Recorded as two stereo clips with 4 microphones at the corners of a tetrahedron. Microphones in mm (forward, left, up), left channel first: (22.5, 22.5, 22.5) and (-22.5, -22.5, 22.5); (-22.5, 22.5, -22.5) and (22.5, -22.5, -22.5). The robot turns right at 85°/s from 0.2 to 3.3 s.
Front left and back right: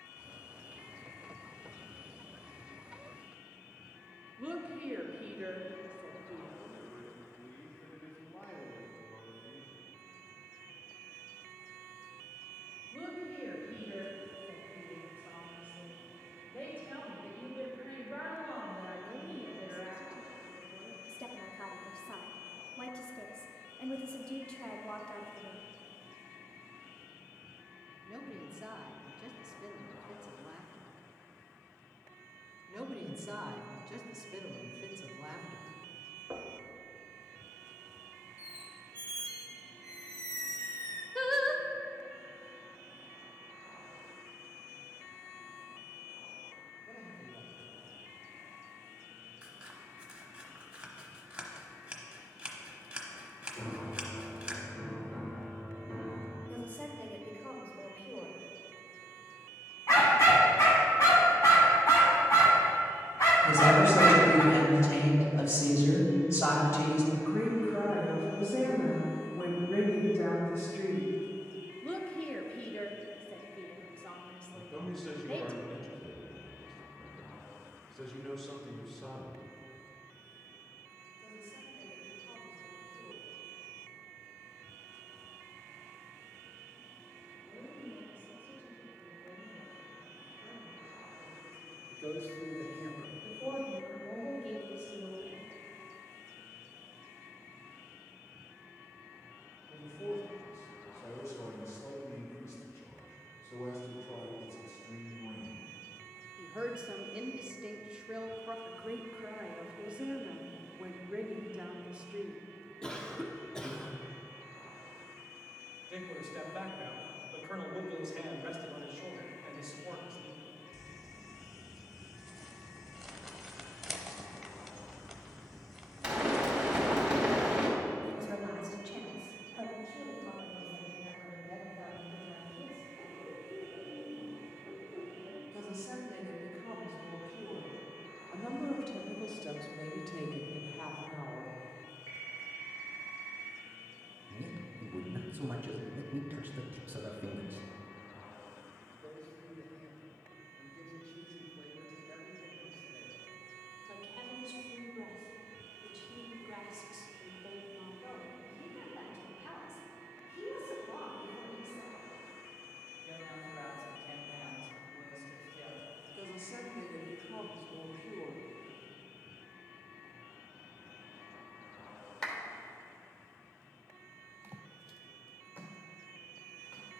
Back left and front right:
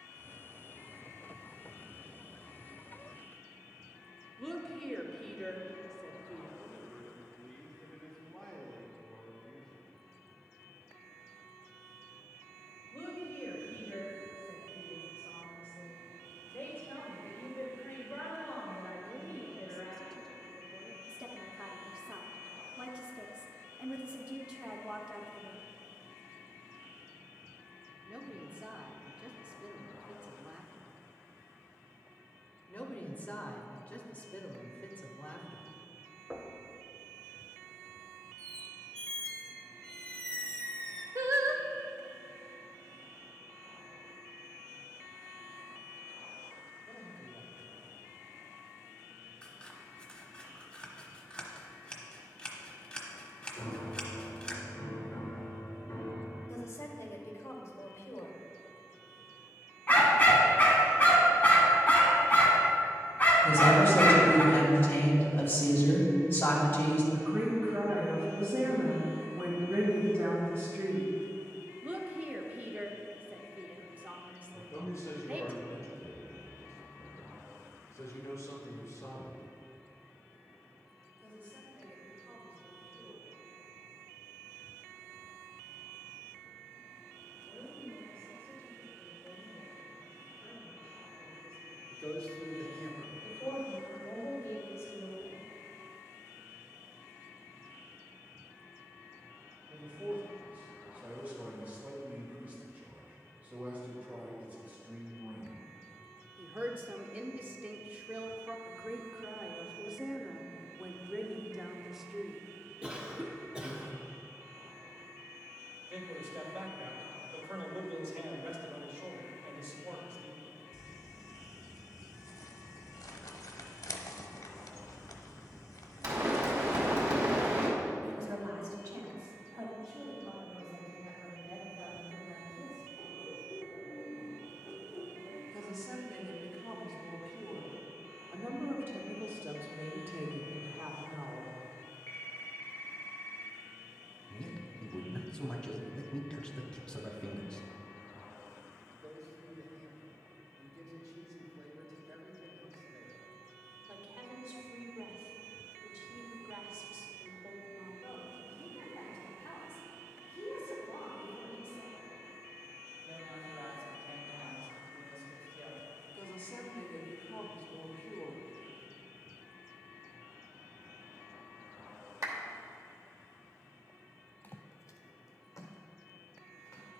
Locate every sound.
4.4 s a woman speaking: 150° right, 0.7 m
6.6 s a man speaking: 60° left, 0.8 m
12.9 s a woman speaking: 90° left, 2 m
19.0 s a woman speaking: 155° right, 0.7 m
21.1 s a woman speaking: straight ahead, 0.8 m
28.1 s a woman speaking: 85° right, 0.7 m
32.7 s a woman speaking: 155° left, 0.8 m
36.3 s knocking: 105° right, 0.8 m
38.4 s a squeak: 60° left, 0.8 m
41.1 s singing: 40° right, 0.6 m
46.9 s a man speaking: 70° left, 2 m
49.4 s scissors: straight behind, 1.1 m
53.6 s a piano: 100° left, 1.7 m
56.5 s a woman speaking: 105° left, 1.6 m
59.9 s a dog barking: 70° left, 1.7 m
63.4 s a woman speaking: 80° left, 2.5 m
67.1 s a woman speaking: straight ahead, 1.9 m
71.8 s a woman speaking: 10° right, 0.8 m
74.5 s a man speaking: 125° left, 2.0 m
81.2 s a woman speaking: 10° left, 2.5 m
87.5 s a woman speaking: 75° left, 1.8 m
91.9 s a man speaking: 65° left, 1.3 m
93.2 s a woman speaking: 100° left, 2 m
99.7 s a man speaking: 20° left, 1.6 m
106.4 s a woman speaking: 75° right, 0.8 m
108.7 s a woman speaking: 120° right, 0.7 m
112.8 s a cough: 15° right, 0.9 m
115.9 s a man speaking: 65° right, 1.7 m
120.7 s crumpling: 135° left, 0.7 m
126.0 s a pop: 55° right, 2.5 m
128.0 s a woman speaking: 55° right, 2.5 m
129.8 s a woman speaking: 45° left, 2.5 m
133.0 s laughter: 145° left, 1.2 m
135.5 s a woman speaking: 50° left, 2.5 m
138.3 s a woman speaking: 35° right, 0.9 m
142.1 s a phone ringing: 80° left, 1.3 m
144.3 s a man speaking: 160° right, 0.8 m
148.9 s a man speaking: 30° right, 2.5 m
153.9 s a woman speaking: 60° right, 1.8 m
158.0 s a woman speaking: 85° left, 3 m
163.1 s a man speaking: 5° left, 2.5 m
166.1 s a woman speaking: 80° left, 1.1 m
172.2 s a clap: 30° right, 1.2 m
174.4 s footsteps: 175° right, 0.7 m; by 176.9 s 95° left, 2.5 m